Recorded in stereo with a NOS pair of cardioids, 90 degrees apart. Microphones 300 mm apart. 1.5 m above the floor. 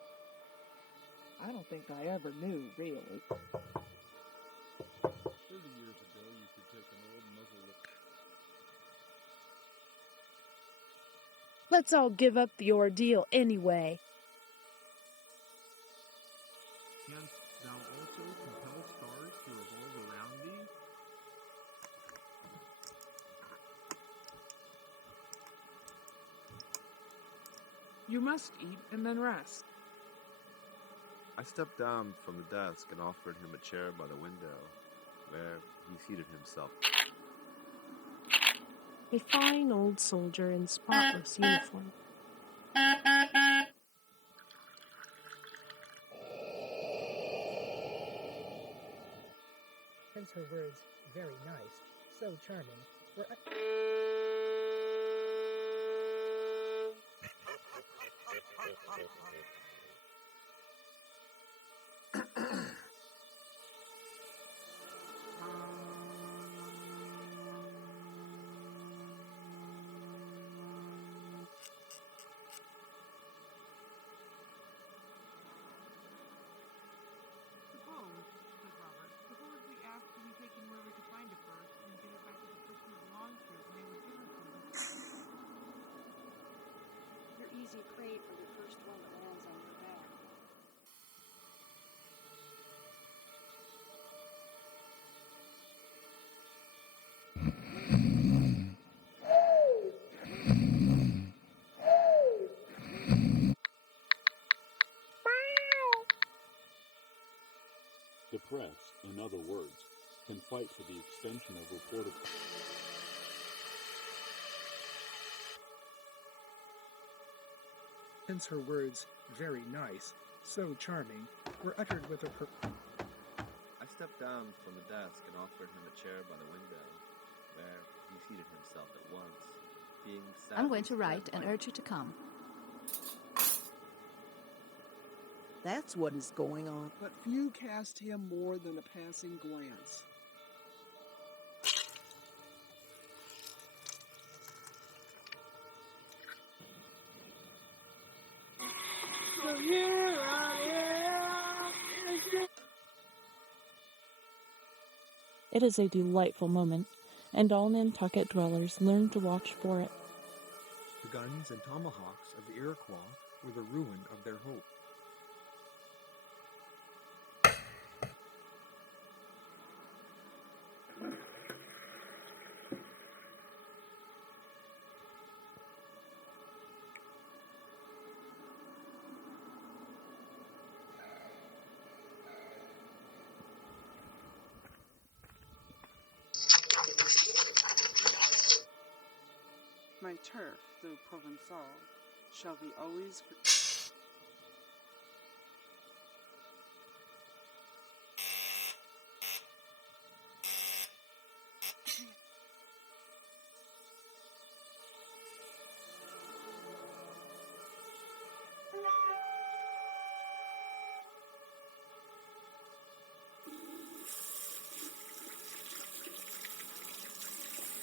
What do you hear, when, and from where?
1.4 s a woman speaking: 25° left
3.3 s knocking: 10° left
5.5 s a man speaking: 15° right
7.8 s dishes clattering: straight ahead
11.7 s a woman speaking: 25° left
17.1 s a man speaking: 55° right
21.8 s crushing: 60° right
28.1 s a woman speaking: 55° left
31.4 s a man speaking: 50° left
36.8 s a camera shutter: 5° left
39.1 s a woman speaking: 60° left
40.9 s a car horn: 5° right
44.4 s a running tap: 45° right
46.1 s breathing: 5° right
50.1 s a man speaking: 35° right
53.5 s a violin: 5° right
57.2 s laughter: 65° right
62.1 s throat clearing: 50° left
65.4 s a trumpet: 60° right
71.6 s a camera shutter: 65° left
77.7 s a woman speaking: 5° right
84.7 s breaking glass: 10° right
87.4 s a woman speaking: 70° left
90.9 s a hiss: 55° right
97.4 s snoring: 35° left
103.6 s typing on a keyboard: 15° left
105.2 s a cat meowing: 5° right
108.3 s a man speaking: 20° left
112.2 s a hiss: 50° left
118.3 s a man speaking: 35° left
121.5 s running footsteps: straight ahead
123.8 s a man speaking: 40° right
130.6 s a woman speaking: 50° left
132.9 s cutlery clinking: 70° right
135.6 s a woman speaking: straight ahead
137.0 s a woman speaking: 35° left
141.6 s a splash: 65° left
146.6 s singing: 5° right
152.6 s a cowbell: 55° right
155.5 s a woman speaking: 20° right
161.0 s a man speaking: 40° left
167.4 s a door slam: 35° left
170.9 s a toilet flushing: 5° left
176.9 s a finger snap: 10° left
180.9 s a bird: 35° right
183.4 s footsteps: 10° right
186.3 s scissors: 15° left
190.0 s a woman speaking: 5° right
193.4 s breaking glass: straight ahead
198.2 s a doorbell: 20° left
201.8 s a cough: 50° right
208.7 s a flute: 25° right
213.4 s a running tap: 40° right